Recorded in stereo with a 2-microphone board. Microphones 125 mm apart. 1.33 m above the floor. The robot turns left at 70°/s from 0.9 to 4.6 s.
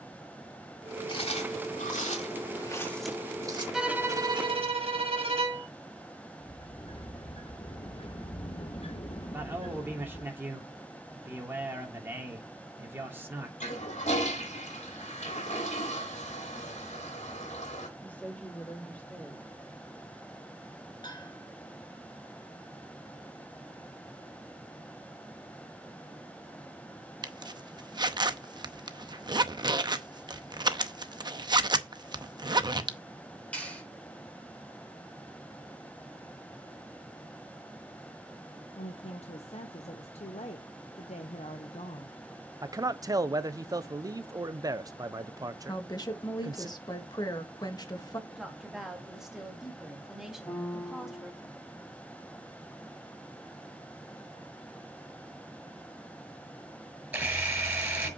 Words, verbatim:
But oh, be Nephew, beware of the day, if you're snark. You said you would understand. I cannot tell whether he felt relieved or embarrassed by my departure. How Bishop Meletus, by prayer, quenched a fuck. Doctor bowed with a still deeper inclination and paused for a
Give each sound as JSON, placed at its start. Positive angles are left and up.
{"t": 1.1, "sound": "chewing", "side_deg": 40, "distance_m": 2.5}
{"t": 3.7, "sound": "a violin", "azimuth_deg": -5, "distance_m": 1.2}
{"t": 6.4, "sound": "a sliding door", "side_deg": 50, "distance_m": 0.7}
{"t": 9.3, "sound": "a man speaking", "side_deg": -15, "distance_m": 2.5}
{"t": 13.6, "sound": "a toilet flushing", "side_deg": 65, "distance_m": 2.5}
{"t": 18.0, "sound": "a woman speaking", "side_deg": 15, "distance_m": 3.0}
{"t": 21.0, "sound": "a bell", "side_deg": 35, "distance_m": 3.5}
{"t": 27.2, "sound": "a zipper", "side_deg": -35, "distance_m": 0.7}
{"t": 33.5, "sound": "a clap", "side_deg": 10, "distance_m": 4.5}
{"t": 38.8, "sound": "a woman speaking", "side_deg": 60, "distance_m": 0.7}
{"t": 42.6, "sound": "a man speaking", "side_deg": -30, "distance_m": 0.7}
{"t": 45.7, "sound": "a woman speaking", "side_deg": 30, "distance_m": 1.4}
{"t": 48.3, "sound": "a woman speaking", "side_deg": -5, "distance_m": 2.5}
{"t": 50.5, "sound": "a piano", "side_deg": 25, "distance_m": 3.0}
{"t": 57.1, "sound": "a camera shutter", "side_deg": -10, "distance_m": 5.5}